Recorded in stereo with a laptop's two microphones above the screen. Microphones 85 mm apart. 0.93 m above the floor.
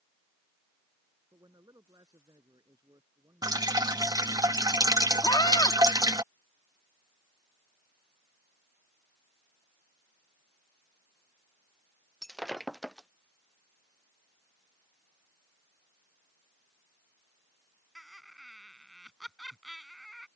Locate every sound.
1.3 s a man speaking: 50° right (ahead or behind)
3.4 s dripping: 50° right (ahead or behind)
5.2 s a scream: 55° left (ahead or behind)
12.2 s breaking glass: centre (ahead or behind)
17.9 s laughter: centre (ahead or behind)